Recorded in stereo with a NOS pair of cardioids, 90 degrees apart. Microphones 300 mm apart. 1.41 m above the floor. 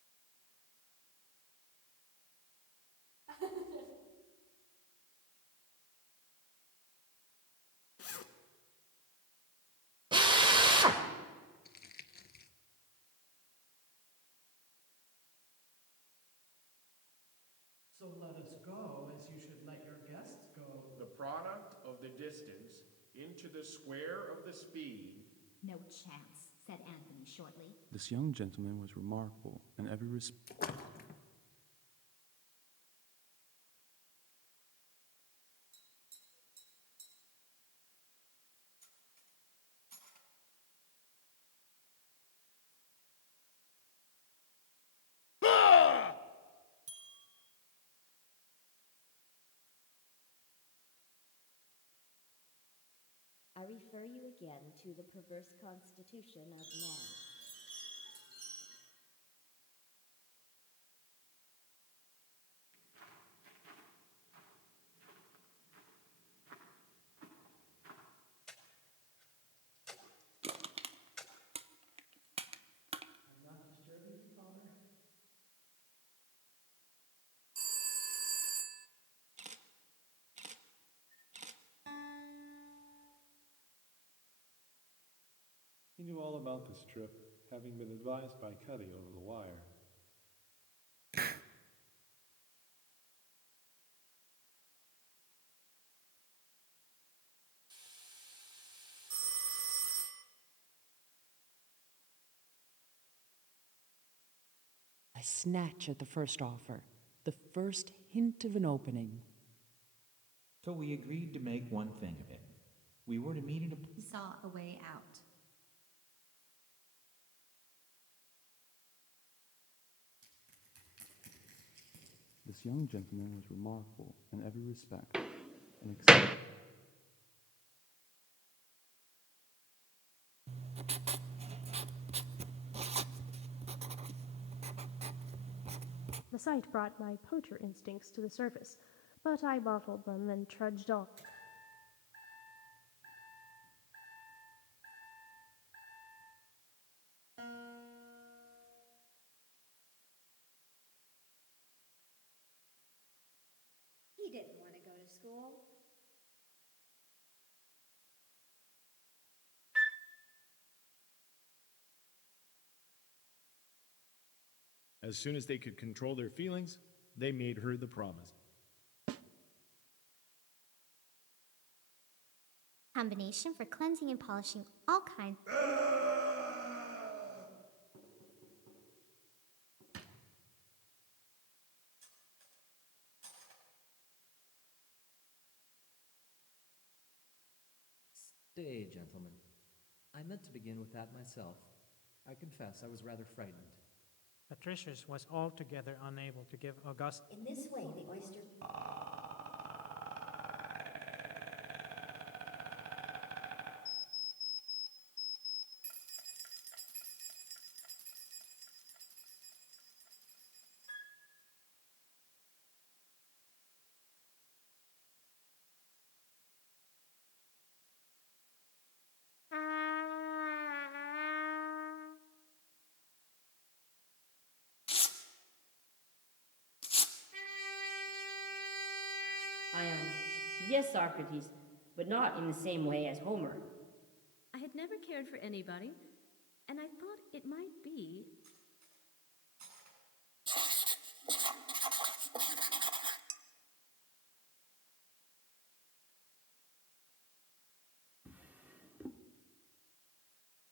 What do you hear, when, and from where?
3.3 s laughter: 55° right, 5.5 m
8.0 s a zipper: 50° left, 1.9 m
10.1 s a drill: 15° right, 3 m
11.7 s crumpling: 30° left, 1.4 m
17.9 s a woman speaking: 50° right, 8 m
21.0 s a man speaking: 55° right, 3.5 m
25.6 s a woman speaking: 60° left, 1.7 m
27.9 s a man speaking: 45° right, 0.7 m
30.5 s a splash: 30° left, 2.0 m
35.7 s tapping: 50° right, 6.5 m
38.8 s cutlery clinking: 30° right, 6.5 m
45.4 s a scream: 45° left, 1.2 m
46.9 s a bell: 25° right, 5.5 m
53.5 s a woman speaking: 20° left, 1.6 m
56.6 s a chime: 50° right, 8 m
62.7 s footsteps: 45° right, 8 m
68.5 s breathing: straight ahead, 5.5 m
70.4 s crushing: 20° right, 1.2 m
73.3 s a man speaking: 55° right, 7.5 m
77.5 s a phone ringing: 30° right, 0.8 m
79.4 s a camera shutter: 25° right, 1.6 m
81.9 s a guitar: 35° right, 5.5 m
86.0 s a man speaking: 25° right, 2.5 m
91.1 s a hiss: 30° right, 0.8 m
97.7 s frying: 15° right, 4 m
99.1 s a phone ringing: 45° right, 1.8 m
105.2 s a woman speaking: 25° right, 0.7 m
110.6 s a man speaking: 20° right, 1.8 m
114.0 s a woman speaking: 65° right, 2 m
120.2 s crushing: 50° right, 8 m
122.5 s a man speaking: 25° left, 0.6 m
125.1 s a door slam: 5° right, 0.7 m
130.5 s writing: 20° right, 0.6 m
136.3 s a woman speaking: 60° left, 0.5 m
141.2 s a chime: 60° right, 10 m
147.4 s a guitar: 40° right, 4.5 m
154.2 s a woman speaking: 30° right, 3 m
159.8 s a flute: 5° right, 0.7 m
165.0 s a man speaking: 40° left, 0.6 m
169.1 s a snare drum: 50° right, 0.6 m
172.9 s a woman speaking: 55° right, 0.9 m
175.5 s a shout: 50° right, 9 m
177.9 s knocking: 55° right, 8.5 m
179.9 s a drawer: 50° right, 1.9 m
182.0 s cutlery clinking: 45° right, 6.5 m
188.2 s a man speaking: 30° left, 1.4 m
194.5 s a man speaking: 60° left, 0.8 m
197.3 s a woman speaking: 30° left, 4.5 m
198.6 s a rattle: 55° right, 4 m
203.8 s an alarm clock: 35° left, 3.5 m
205.8 s keys jangling: 50° right, 1.6 m
210.9 s a flute: 15° left, 1.6 m
219.5 s a trumpet: 35° left, 0.8 m
224.9 s tearing paper: 20° left, 1.7 m
227.3 s a trumpet: 30° right, 6.5 m
229.7 s a man speaking: 25° right, 3 m
234.5 s a woman speaking: 35° left, 1.3 m
238.4 s cutlery clinking: 65° right, 9 m
240.5 s writing: 15° right, 1.0 m
243.3 s dishes clattering: 45° right, 1.2 m
248.2 s a drawer: 5° right, 2 m